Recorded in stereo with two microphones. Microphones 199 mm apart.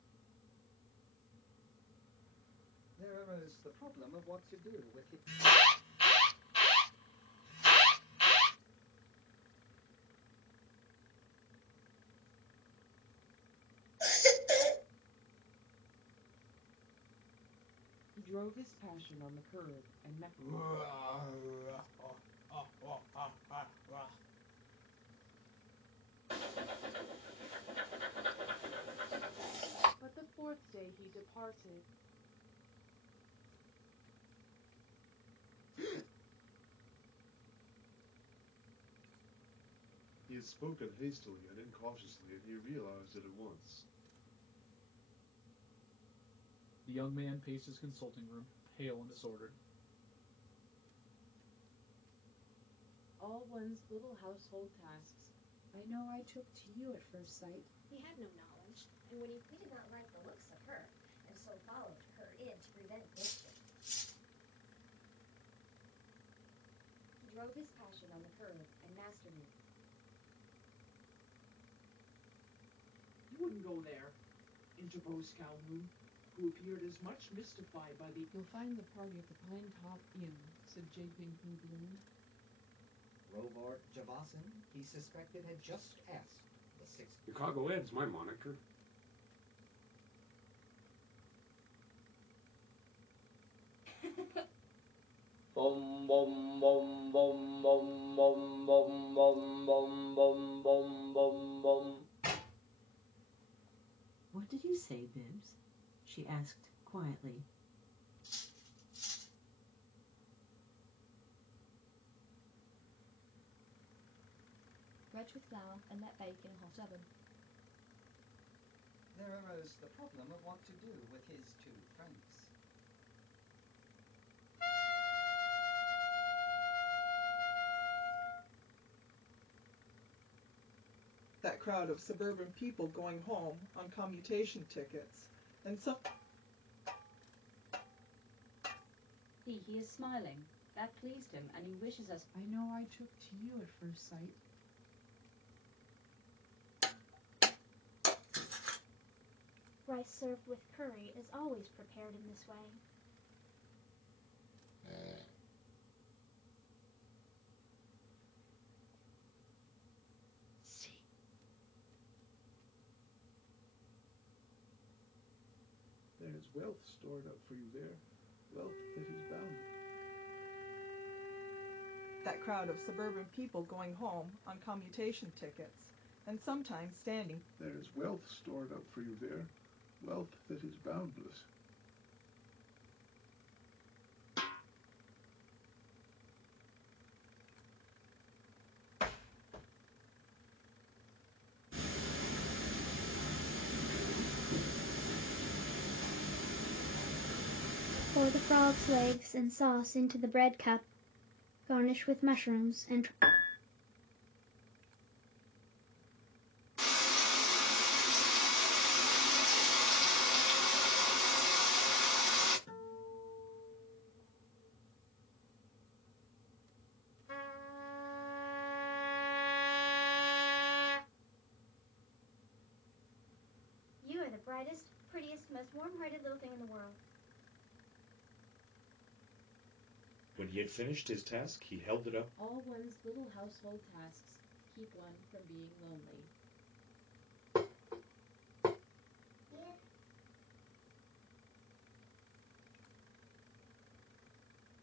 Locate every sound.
3.0 s a man speaking: 40° right (ahead or behind), 1.2 m; by 5.2 s 25° left (ahead or behind), 2.0 m
5.3 s an alarm: 25° left (ahead or behind), 0.8 m
14.0 s a baby crying: 15° right (ahead or behind), 1.9 m
18.2 s a woman speaking: 35° left (ahead or behind), 0.8 m
20.4 s laughter: 25° left (ahead or behind), 0.7 m
26.3 s breathing: 30° right (ahead or behind), 1.1 m
30.0 s a woman speaking: 20° left (ahead or behind), 0.8 m
35.8 s a gasp: 70° left (ahead or behind), 0.8 m
40.3 s a man speaking: 25° left (ahead or behind), 1.1 m
46.9 s a man speaking: 20° left (ahead or behind), 0.6 m
53.2 s a woman speaking: 5° left (ahead or behind), 1.3 m
55.7 s a woman speaking: 15° right (ahead or behind), 2 m
57.9 s a woman speaking: 30° left (ahead or behind), 1.4 m
59.5 s a woman speaking: 25° left (ahead or behind), 2.5 m
63.2 s cutlery clinking: 35° left (ahead or behind), 0.7 m
67.2 s a woman speaking: 25° left (ahead or behind), 2.5 m
73.3 s a woman speaking: 10° left (ahead or behind), 1.8 m
78.3 s a woman speaking: centre (ahead or behind), 0.8 m
83.3 s a man speaking: 35° right (ahead or behind), 0.9 m
87.3 s a man speaking: 25° right (ahead or behind), 0.8 m
93.9 s laughter: 35° left (ahead or behind), 1.0 m
95.6 s singing: 20° right (ahead or behind), 1.0 m
102.2 s knocking: 30° left (ahead or behind), 2.5 m
104.3 s a woman speaking: 25° right (ahead or behind), 0.8 m
108.2 s cutlery clinking: 15° left (ahead or behind), 1.3 m
115.1 s a woman speaking: 30° right (ahead or behind), 0.6 m
119.1 s a man speaking: 30° left (ahead or behind), 1.9 m
124.6 s a trumpet: 45° left (ahead or behind), 0.5 m
131.4 s a woman speaking: 40° left (ahead or behind), 1.6 m
136.0 s tapping: 15° right (ahead or behind), 1.8 m
139.5 s a woman speaking: 20° left (ahead or behind), 1.5 m
142.3 s a woman speaking: 5° left (ahead or behind), 1.3 m
146.8 s breaking glass: 85° right, 0.6 m
149.9 s a woman speaking: 10° left (ahead or behind), 1.0 m
154.8 s a squeak: 60° left (ahead or behind), 1.0 m
160.6 s whispering: centre (ahead or behind), 0.5 m
166.2 s a man speaking: 25° right (ahead or behind), 1.2 m
168.6 s a flute: 30° left (ahead or behind), 2 m
172.2 s a woman speaking: 10° right (ahead or behind), 0.6 m
177.6 s a man speaking: 5° left (ahead or behind), 1.2 m
184.4 s a snare drum: 20° left (ahead or behind), 1.4 m
189.0 s a door slam: 35° left (ahead or behind), 2.0 m
191.7 s ticking: 75° right (ahead or behind), 0.7 m
198.2 s a woman speaking: 40° right (ahead or behind), 0.5 m
203.2 s a piano: 45° right (ahead or behind), 0.5 m
206.8 s frying: centre (ahead or behind), 1.4 m
212.7 s a guitar: 25° left (ahead or behind), 1.3 m
217.3 s a trumpet: 70° left (ahead or behind), 0.8 m
224.0 s a woman speaking: 15° left (ahead or behind), 2 m
230.4 s a man speaking: 40° right (ahead or behind), 0.8 m
232.4 s a woman speaking: 40° left (ahead or behind), 1.6 m
237.6 s dishes clattering: 15° right (ahead or behind), 1.0 m
239.5 s a child speaking: 10° right (ahead or behind), 1.3 m